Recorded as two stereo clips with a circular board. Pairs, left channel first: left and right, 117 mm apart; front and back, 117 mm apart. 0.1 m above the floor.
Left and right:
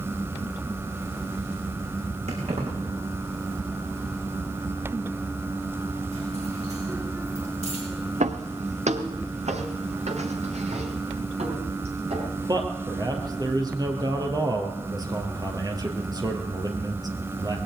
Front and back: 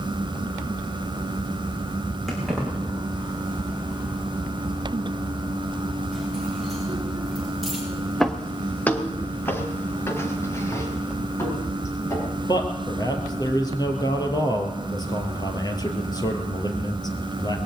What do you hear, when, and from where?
2.3 s keys jangling: 90° right, 5 m
8.2 s footsteps: 90° right, 1.3 m; by 12.3 s 65° right, 6 m
12.5 s a man speaking: 45° right, 2.5 m